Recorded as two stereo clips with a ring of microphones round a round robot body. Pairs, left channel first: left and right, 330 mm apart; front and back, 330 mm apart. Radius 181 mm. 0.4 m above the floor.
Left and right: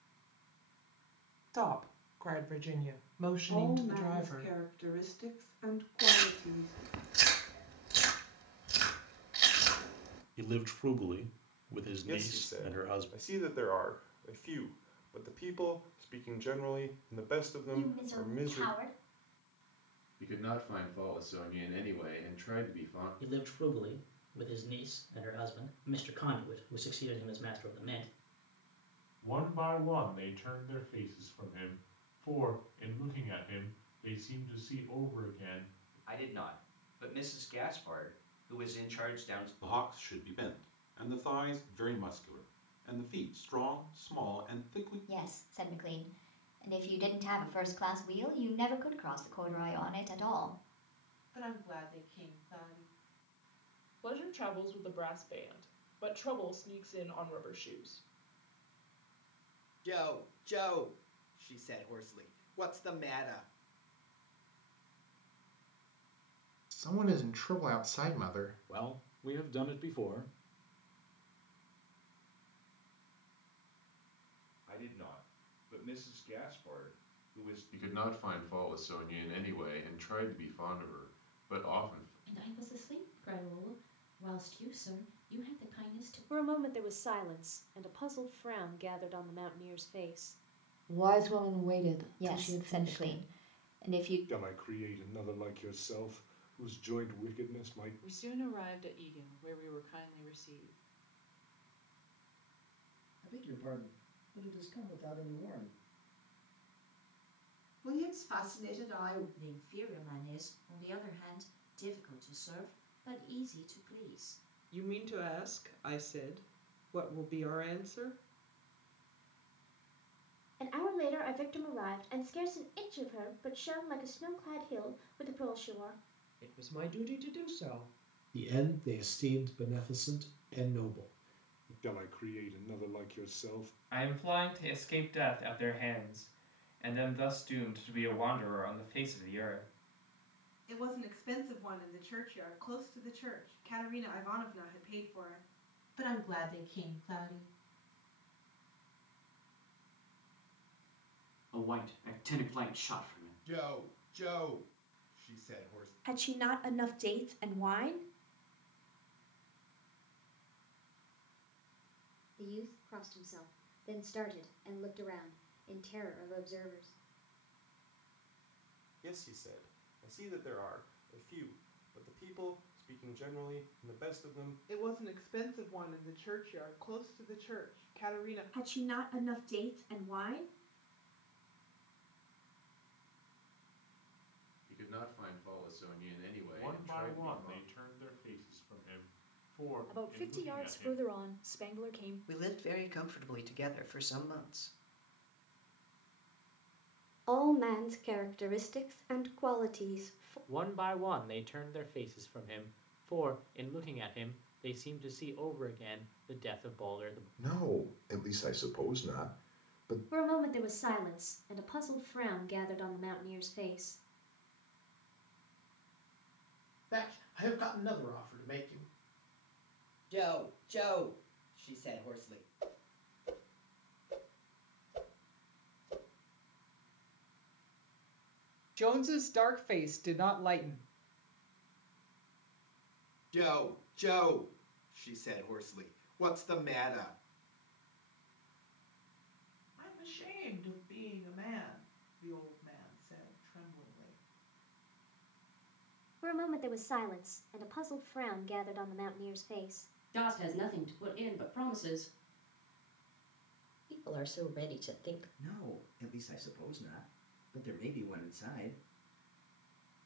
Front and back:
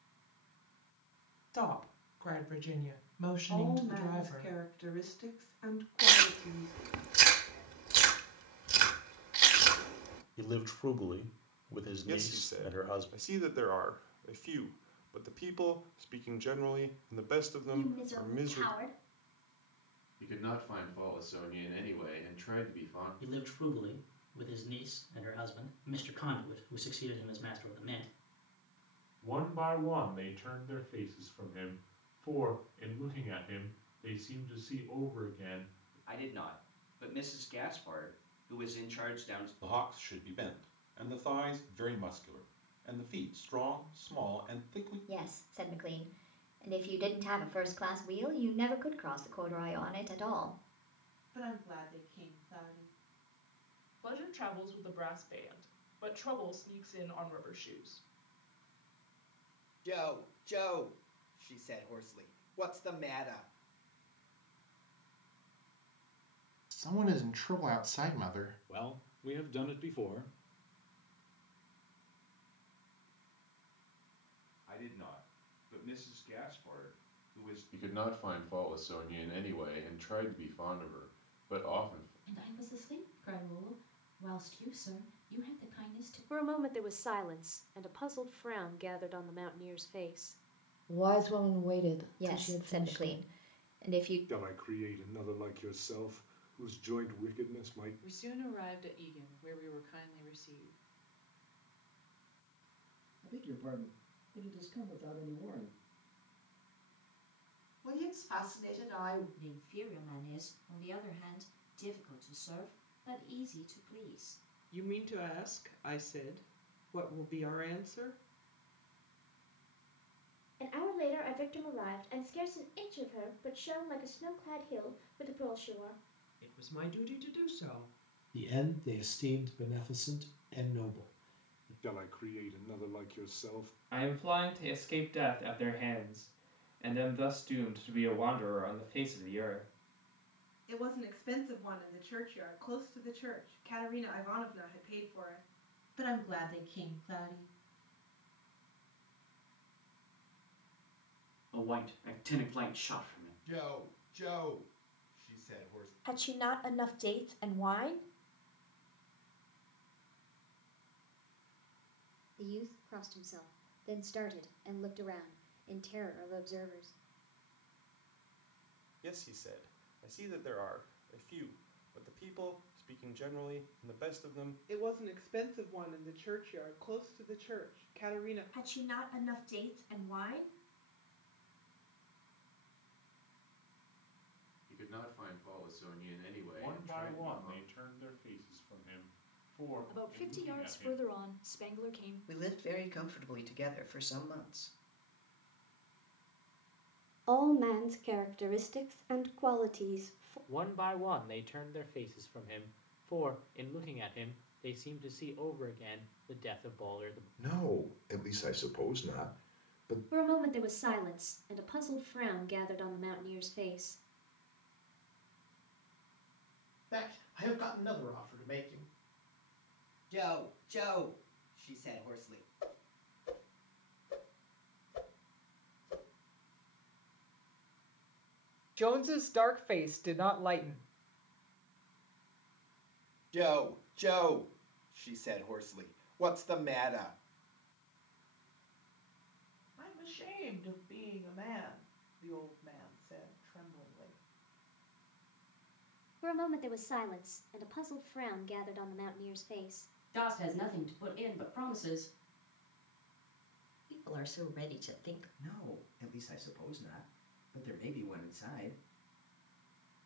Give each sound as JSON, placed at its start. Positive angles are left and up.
{"t": 1.5, "sound": "a woman speaking", "azimuth_deg": -25, "distance_m": 1.4}
{"t": 3.5, "sound": "a woman speaking", "azimuth_deg": 30, "distance_m": 4.5}
{"t": 6.0, "sound": "chewing", "azimuth_deg": -150, "distance_m": 0.8}
{"t": 10.4, "sound": "a man speaking", "azimuth_deg": -70, "distance_m": 0.8}
{"t": 12.1, "sound": "a man speaking", "azimuth_deg": 175, "distance_m": 1.1}
{"t": 17.7, "sound": "a woman speaking", "azimuth_deg": 60, "distance_m": 4.0}
{"t": 20.2, "sound": "a man speaking", "azimuth_deg": 40, "distance_m": 4.5}
{"t": 23.2, "sound": "a man speaking", "azimuth_deg": 35, "distance_m": 4.5}
{"t": 29.2, "sound": "a man speaking", "azimuth_deg": 95, "distance_m": 3.0}
{"t": 36.1, "sound": "a man speaking", "azimuth_deg": 60, "distance_m": 3.0}
{"t": 39.6, "sound": "a man speaking", "azimuth_deg": 125, "distance_m": 1.7}
{"t": 45.1, "sound": "a woman speaking", "azimuth_deg": 95, "distance_m": 2.0}
{"t": 51.3, "sound": "a woman speaking", "azimuth_deg": 100, "distance_m": 3.0}
{"t": 54.0, "sound": "a woman speaking", "azimuth_deg": 20, "distance_m": 1.9}
{"t": 59.9, "sound": "a man speaking", "azimuth_deg": 55, "distance_m": 1.1}
{"t": 66.7, "sound": "a man speaking", "azimuth_deg": -125, "distance_m": 1.0}
{"t": 68.7, "sound": "a man speaking", "azimuth_deg": 30, "distance_m": 1.0}
{"t": 74.7, "sound": "a man speaking", "azimuth_deg": 40, "distance_m": 3.5}
{"t": 77.7, "sound": "a man speaking", "azimuth_deg": 75, "distance_m": 2.0}
{"t": 82.3, "sound": "a woman speaking", "azimuth_deg": 15, "distance_m": 5.0}
{"t": 86.3, "sound": "a woman speaking", "azimuth_deg": -100, "distance_m": 0.8}
{"t": 90.9, "sound": "a woman speaking", "azimuth_deg": -55, "distance_m": 0.8}
{"t": 92.2, "sound": "a woman speaking", "azimuth_deg": -145, "distance_m": 0.9}
{"t": 94.3, "sound": "a man speaking", "azimuth_deg": 115, "distance_m": 1.3}
{"t": 98.0, "sound": "a woman speaking", "azimuth_deg": 35, "distance_m": 1.5}
{"t": 103.2, "sound": "a man speaking", "azimuth_deg": 110, "distance_m": 3.0}
{"t": 107.8, "sound": "a woman speaking", "azimuth_deg": 40, "distance_m": 5.5}
{"t": 109.4, "sound": "a woman speaking", "azimuth_deg": 10, "distance_m": 4.0}
{"t": 114.7, "sound": "a woman speaking", "azimuth_deg": -40, "distance_m": 1.5}
{"t": 120.6, "sound": "a woman speaking", "azimuth_deg": 5, "distance_m": 1.4}
{"t": 126.4, "sound": "a woman speaking", "azimuth_deg": -20, "distance_m": 2.0}
{"t": 128.3, "sound": "a man speaking", "azimuth_deg": -45, "distance_m": 1.2}
{"t": 131.8, "sound": "a man speaking", "azimuth_deg": 55, "distance_m": 0.8}
{"t": 133.9, "sound": "a man speaking", "azimuth_deg": 110, "distance_m": 3.5}
{"t": 140.7, "sound": "a woman speaking", "azimuth_deg": 50, "distance_m": 4.0}
{"t": 146.0, "sound": "a woman speaking", "azimuth_deg": 70, "distance_m": 4.0}
{"t": 151.5, "sound": "a man speaking", "azimuth_deg": 50, "distance_m": 4.0}
{"t": 153.5, "sound": "a man speaking", "azimuth_deg": -10, "distance_m": 1.8}
{"t": 156.1, "sound": "a woman speaking", "azimuth_deg": -60, "distance_m": 1.0}
{"t": 162.4, "sound": "a woman speaking", "azimuth_deg": 175, "distance_m": 1.1}
{"t": 169.0, "sound": "a man speaking", "azimuth_deg": -165, "distance_m": 1.2}
{"t": 174.7, "sound": "a woman speaking", "azimuth_deg": 150, "distance_m": 1.2}
{"t": 178.5, "sound": "a woman speaking", "azimuth_deg": 0, "distance_m": 4.5}
{"t": 184.7, "sound": "a man speaking", "azimuth_deg": 35, "distance_m": 4.5}
{"t": 186.5, "sound": "a man speaking", "azimuth_deg": 55, "distance_m": 2.0}
{"t": 189.9, "sound": "a woman speaking", "azimuth_deg": -10, "distance_m": 1.2}
{"t": 192.3, "sound": "a man speaking", "azimuth_deg": 55, "distance_m": 1.3}
{"t": 197.3, "sound": "a woman speaking", "azimuth_deg": 180, "distance_m": 1.0}
{"t": 200.5, "sound": "a man speaking", "azimuth_deg": 0, "distance_m": 1.0}
{"t": 207.4, "sound": "a man speaking", "azimuth_deg": 25, "distance_m": 1.5}
{"t": 210.1, "sound": "a woman speaking", "azimuth_deg": 135, "distance_m": 1.2}
{"t": 216.9, "sound": "a man speaking", "azimuth_deg": 50, "distance_m": 2.0}
{"t": 220.1, "sound": "a man speaking", "azimuth_deg": 20, "distance_m": 3.0}
{"t": 222.6, "sound": "a whoosh", "azimuth_deg": -20, "distance_m": 1.0}
{"t": 228.8, "sound": "a woman speaking", "azimuth_deg": -100, "distance_m": 0.9}
{"t": 233.3, "sound": "a man speaking", "azimuth_deg": 110, "distance_m": 1.1}
{"t": 239.8, "sound": "a woman speaking", "azimuth_deg": 80, "distance_m": 2.0}
{"t": 246.2, "sound": "a woman speaking", "azimuth_deg": 15, "distance_m": 0.9}
{"t": 250.1, "sound": "a woman speaking", "azimuth_deg": 20, "distance_m": 3.0}
{"t": 253.9, "sound": "a woman speaking", "azimuth_deg": 15, "distance_m": 1.5}
{"t": 255.4, "sound": "a man speaking", "azimuth_deg": 25, "distance_m": 4.0}